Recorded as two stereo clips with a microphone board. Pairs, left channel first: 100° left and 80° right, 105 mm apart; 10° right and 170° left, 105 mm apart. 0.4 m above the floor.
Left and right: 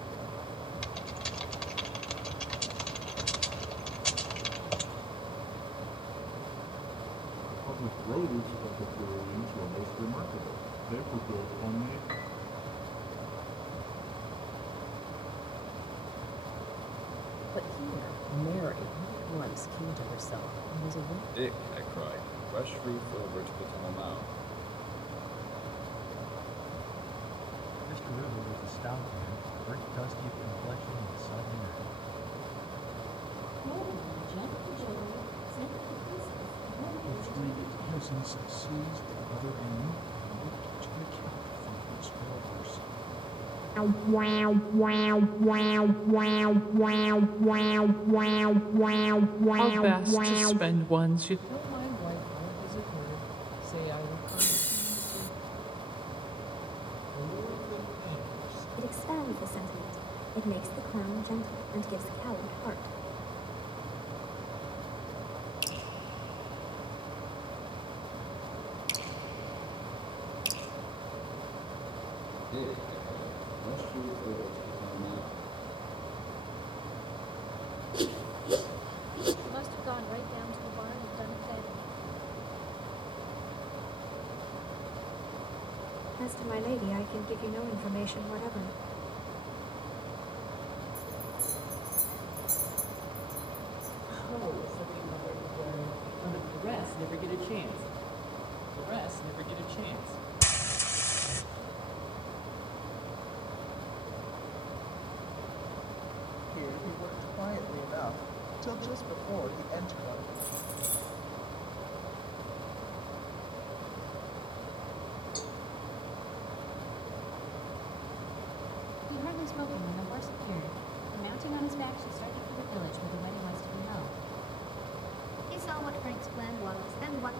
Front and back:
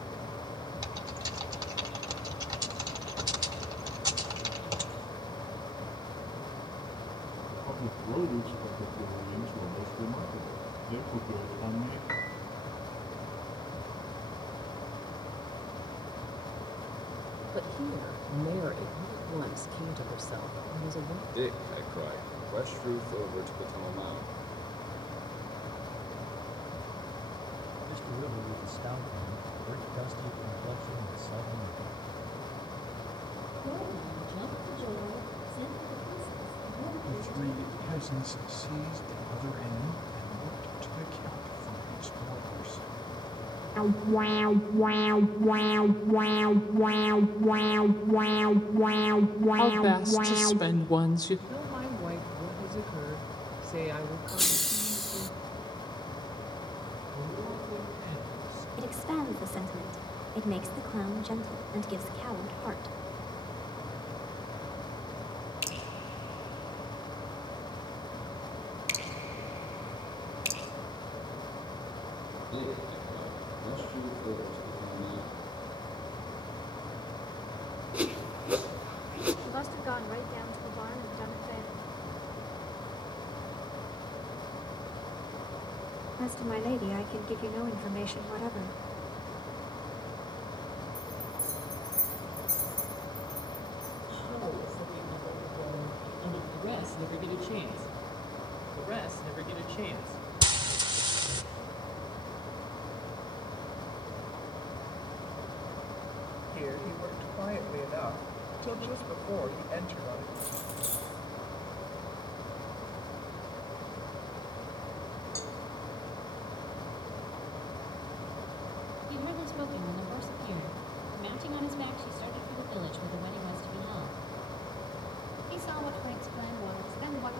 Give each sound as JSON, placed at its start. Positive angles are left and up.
{"t": 0.8, "sound": "typing on a keyboard", "azimuth_deg": 180, "distance_m": 1.5}
{"t": 7.5, "sound": "a man speaking", "azimuth_deg": -20, "distance_m": 3.5}
{"t": 12.1, "sound": "a piano", "azimuth_deg": -60, "distance_m": 0.9}
{"t": 17.5, "sound": "a woman speaking", "azimuth_deg": 145, "distance_m": 1.4}
{"t": 21.3, "sound": "a man speaking", "azimuth_deg": -145, "distance_m": 1.3}
{"t": 27.9, "sound": "a man speaking", "azimuth_deg": 175, "distance_m": 2.5}
{"t": 33.6, "sound": "a woman speaking", "azimuth_deg": -55, "distance_m": 7.5}
{"t": 37.1, "sound": "a man speaking", "azimuth_deg": -90, "distance_m": 3.0}
{"t": 43.8, "sound": "an alarm", "azimuth_deg": 30, "distance_m": 1.7}
{"t": 49.6, "sound": "a woman speaking", "azimuth_deg": -15, "distance_m": 0.9}
{"t": 51.5, "sound": "a woman speaking", "azimuth_deg": 95, "distance_m": 1.4}
{"t": 54.3, "sound": "laughter", "azimuth_deg": 75, "distance_m": 0.8}
{"t": 57.1, "sound": "a man speaking", "azimuth_deg": -130, "distance_m": 3.5}
{"t": 58.8, "sound": "a woman speaking", "azimuth_deg": 90, "distance_m": 1.4}
{"t": 65.6, "sound": "dripping", "azimuth_deg": -125, "distance_m": 2.5}
{"t": 72.5, "sound": "a man speaking", "azimuth_deg": -35, "distance_m": 7.0}
{"t": 77.9, "sound": "a whoosh", "azimuth_deg": -115, "distance_m": 1.5}
{"t": 79.5, "sound": "a woman speaking", "azimuth_deg": -65, "distance_m": 1.0}
{"t": 86.2, "sound": "a woman speaking", "azimuth_deg": 50, "distance_m": 0.9}
{"t": 91.0, "sound": "a bell", "azimuth_deg": -90, "distance_m": 9.5}
{"t": 94.1, "sound": "a woman speaking", "azimuth_deg": 0, "distance_m": 7.5}
{"t": 96.5, "sound": "a man speaking", "azimuth_deg": -10, "distance_m": 6.5}
{"t": 98.8, "sound": "a man speaking", "azimuth_deg": -85, "distance_m": 2.0}
{"t": 100.4, "sound": "frying", "azimuth_deg": 155, "distance_m": 1.0}
{"t": 106.5, "sound": "a woman speaking", "azimuth_deg": 60, "distance_m": 2.5}
{"t": 110.3, "sound": "keys jangling", "azimuth_deg": -5, "distance_m": 5.5}
{"t": 115.3, "sound": "a cowbell", "azimuth_deg": 50, "distance_m": 0.8}
{"t": 119.1, "sound": "a woman speaking", "azimuth_deg": 150, "distance_m": 2.5}
{"t": 125.5, "sound": "a woman speaking", "azimuth_deg": 5, "distance_m": 3.5}